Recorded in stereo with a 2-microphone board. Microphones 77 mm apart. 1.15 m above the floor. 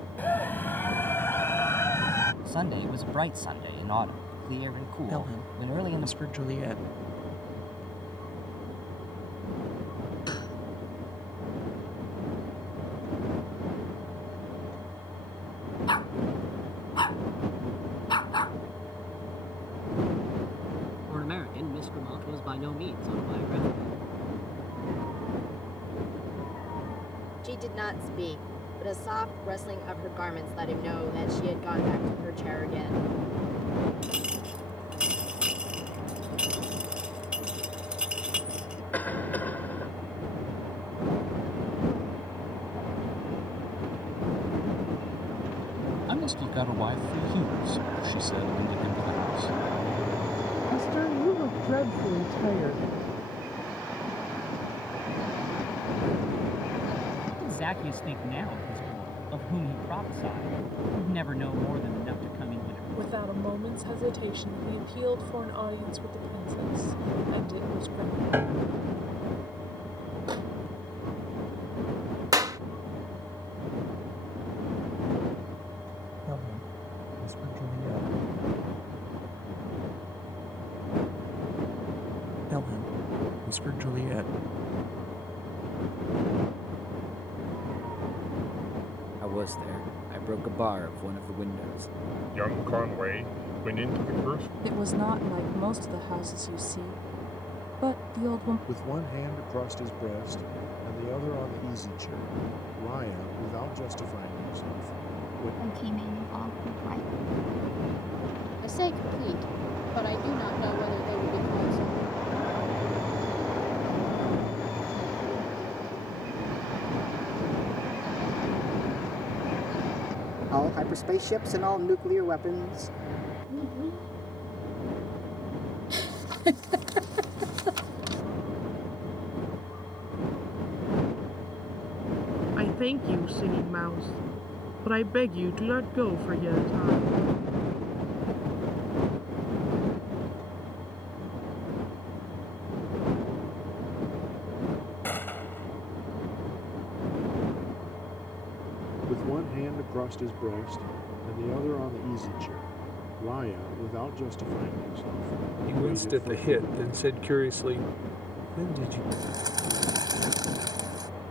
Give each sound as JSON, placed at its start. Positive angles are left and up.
{"t": 0.2, "sound": "a scream", "side_deg": 20}
{"t": 2.4, "sound": "a man speaking", "side_deg": -85}
{"t": 5.1, "sound": "a woman speaking", "side_deg": 10}
{"t": 10.3, "sound": "a gunshot", "side_deg": 65}
{"t": 15.9, "sound": "a dog barking", "side_deg": 80}
{"t": 21.1, "sound": "a man speaking", "side_deg": -15}
{"t": 27.4, "sound": "a woman speaking", "side_deg": 0}
{"t": 34.0, "sound": "a clink", "side_deg": -15}
{"t": 38.9, "sound": "a cough", "side_deg": 25}
{"t": 46.1, "sound": "a man speaking", "side_deg": -75}
{"t": 50.7, "sound": "a woman speaking", "side_deg": 45}
{"t": 57.3, "sound": "a man speaking", "side_deg": 15}
{"t": 63.0, "sound": "a woman speaking", "side_deg": -85}
{"t": 68.3, "sound": "a piano", "side_deg": -30}
{"t": 70.3, "sound": "a microwave", "side_deg": -65}
{"t": 72.3, "sound": "a clap", "side_deg": -50}
{"t": 76.3, "sound": "a woman speaking", "side_deg": -35}
{"t": 82.5, "sound": "a woman speaking", "side_deg": -25}
{"t": 89.2, "sound": "a man speaking", "side_deg": -25}
{"t": 92.3, "sound": "a man speaking", "side_deg": -15}
{"t": 94.6, "sound": "a woman speaking", "side_deg": -75}
{"t": 98.7, "sound": "a man speaking", "side_deg": 45}
{"t": 105.6, "sound": "a woman speaking", "side_deg": 10}
{"t": 108.6, "sound": "a woman speaking", "side_deg": 60}
{"t": 120.5, "sound": "a man speaking", "side_deg": -50}
{"t": 123.5, "sound": "a child speaking", "side_deg": -55}
{"t": 125.9, "sound": "a giggle", "side_deg": -65}
{"t": 132.6, "sound": "a woman speaking", "side_deg": -15}
{"t": 145.0, "sound": "a gunshot", "side_deg": 25}
{"t": 149.1, "sound": "a man speaking", "side_deg": 0}
{"t": 155.7, "sound": "a man speaking", "side_deg": -25}
{"t": 159.1, "sound": "a bird", "side_deg": -60}